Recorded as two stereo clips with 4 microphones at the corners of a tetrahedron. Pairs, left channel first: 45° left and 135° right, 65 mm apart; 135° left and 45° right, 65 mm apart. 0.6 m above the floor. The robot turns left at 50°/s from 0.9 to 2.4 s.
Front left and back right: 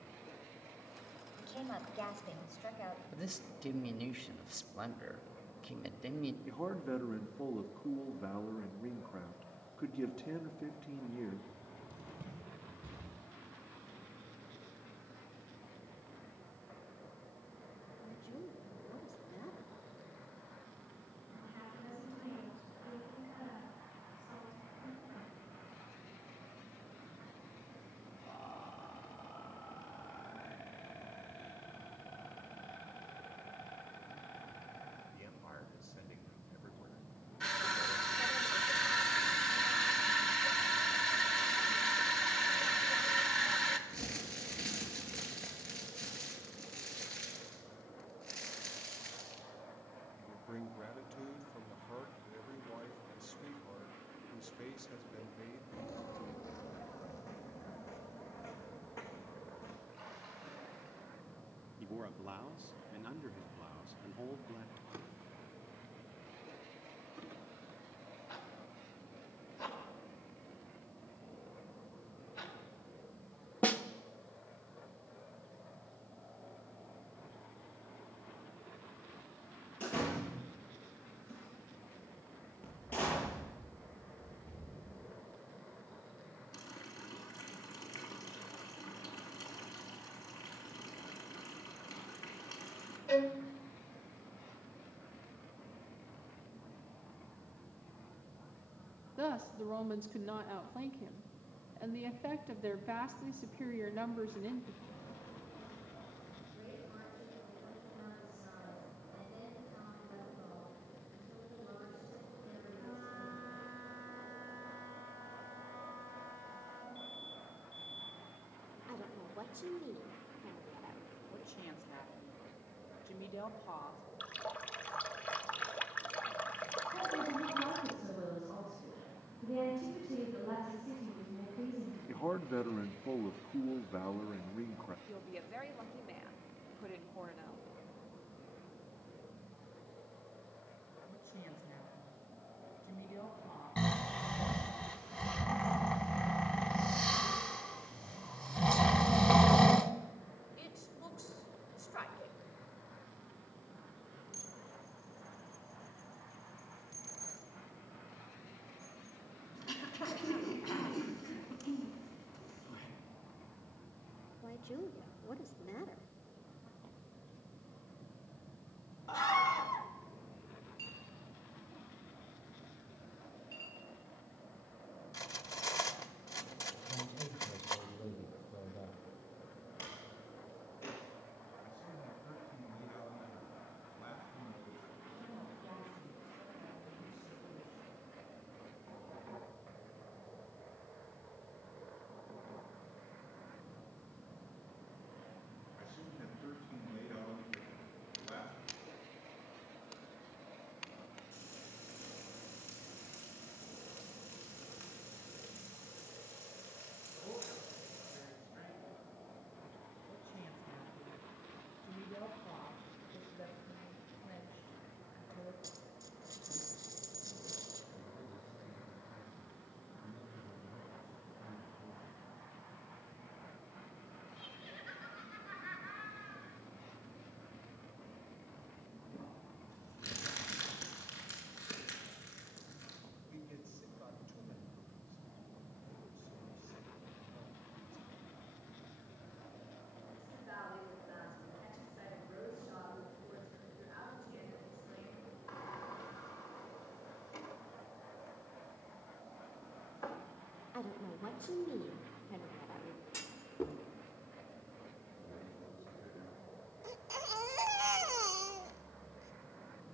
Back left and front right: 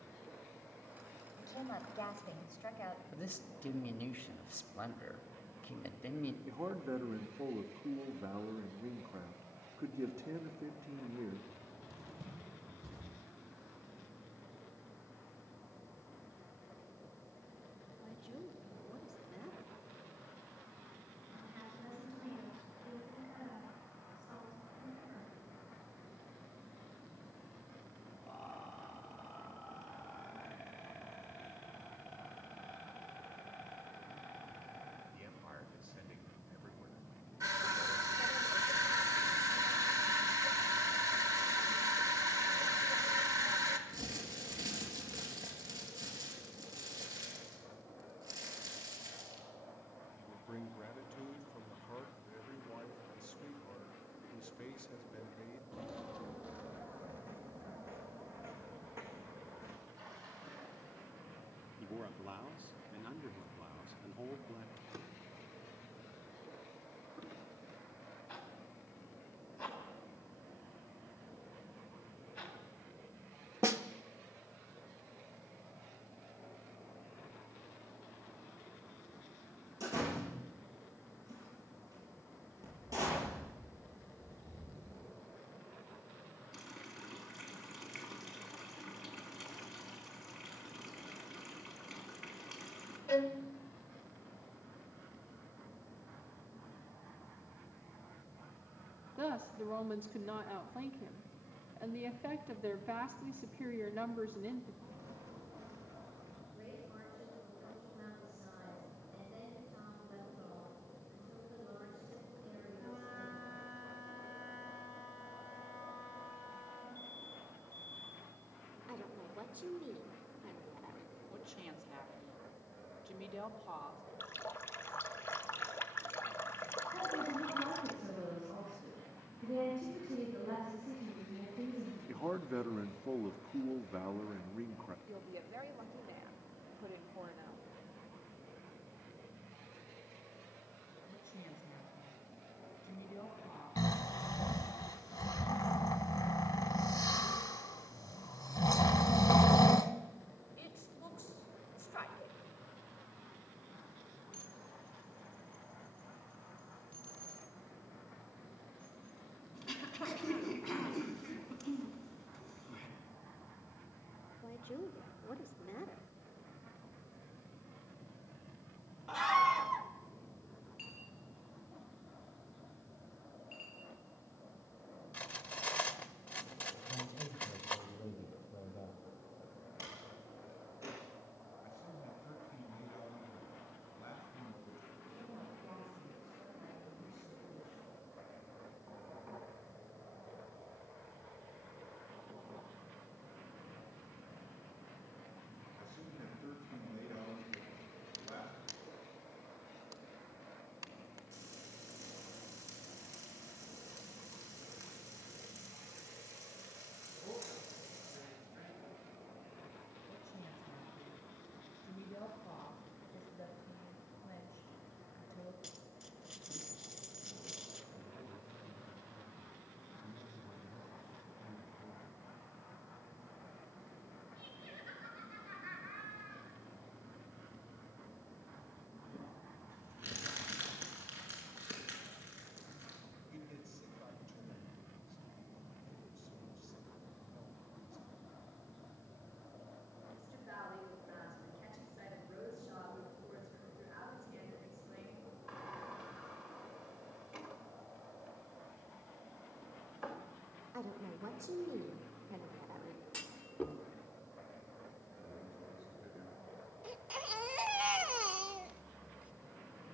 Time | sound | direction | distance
1.4 | a woman speaking | 135° left | 2.5 m
3.1 | a man speaking | 120° left | 1.1 m
6.4 | a man speaking | 30° right | 1.1 m
11.5 | a cupboard door | 75° right | 6.5 m
18.0 | a woman speaking | 35° left | 1.8 m
21.3 | a woman speaking | 80° right | 9.5 m
28.3 | a rattle | 50° left | 6.5 m
35.1 | a man speaking | 20° left | 2.5 m
37.4 | crushing | 35° right | 1.8 m
43.9 | crumpling | 30° right | 3.5 m
50.2 | a man speaking | 110° left | 1.0 m
55.7 | footsteps | 35° left | 1.1 m
59.9 | a splash | 45° right | 7.5 m
61.8 | a man speaking | 85° right | 0.7 m
64.8 | a drawer | 75° right | 1.9 m
68.3 | a zipper | 65° left | 4 m
73.6 | a snare drum | 15° right | 1.0 m
79.8 | a door slam | 20° right | 10 m
86.5 | a running tap | 40° left | 3 m
93.1 | a violin | 90° left | 1.2 m
99.2 | a woman speaking | 85° right | 0.8 m
104.8 | footsteps | 10° left | 2.5 m
106.5 | a woman speaking | 80° right | 5.5 m
112.7 | a flute | 80° right | 8.5 m
117.0 | an alarm | 50° right | 6 m
118.9 | a woman speaking | 90° right | 1.3 m
121.3 | a woman speaking | 35° left | 1.8 m
124.2 | a running tap | 105° left | 0.7 m
126.9 | a woman speaking | 40° right | 6.5 m
132.1 | a man speaking | 15° left | 0.8 m
135.1 | a woman speaking | 40° right | 1.2 m
141.1 | a woman speaking | 90° left | 4 m
143.8 | snoring | 115° left | 1.0 m
150.6 | a woman speaking | 80° left | 2.5 m
154.3 | dishes clattering | 65° left | 1.6 m
159.6 | throat clearing | 55° left | 3 m
164.4 | a woman speaking | 80° left | 1.1 m
169.1 | a scream | 40° left | 1.8 m
170.8 | a clink | 30° left | 7 m
175.1 | cutlery clinking | 70° left | 1.0 m
176.8 | a woman speaking | 95° left | 3.5 m
179.8 | a door slam | straight ahead | 8 m
181.6 | a man speaking | 85° left | 3 m
185.0 | a woman speaking | 80° right | 5 m
188.9 | knocking | 90° right | 9 m
195.8 | a man speaking | 25° right | 9 m
197.5 | a crack | 30° right | 1.1 m
201.3 | frying | 10° right | 5 m
207.2 | a woman speaking | 5° right | 8 m
210.1 | a woman speaking | 95° left | 2.5 m
215.6 | a dropped coin | 120° right | 1.4 m
217.9 | a man speaking | 95° right | 10 m
224.4 | laughter | 50° right | 7 m
229.1 | crumpling | 10° left | 5 m
233.3 | a man speaking | 80° right | 3.5 m
240.1 | a woman speaking | 65° right | 7.5 m
245.5 | a sliding door | 30° left | 3 m
250.7 | a woman speaking | 15° right | 1.8 m
253.1 | a clunk | 70° left | 1.8 m
255.2 | a man speaking | 80° right | 8.5 m
256.8 | a baby crying | 110° right | 0.7 m